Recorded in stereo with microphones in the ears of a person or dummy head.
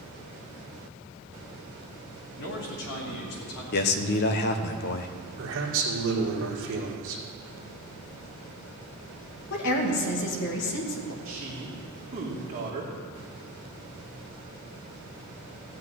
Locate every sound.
2.4 s a man speaking: 55° left (ahead or behind), 3 m; by 3.6 s 60° left (ahead or behind), 4 m
3.7 s a man speaking: 55° left (ahead or behind), 1.1 m
5.4 s a man speaking: 70° right (ahead or behind), 2 m
9.5 s a woman speaking: 65° left (ahead or behind), 2.5 m
11.2 s a woman speaking: 30° right (ahead or behind), 2.5 m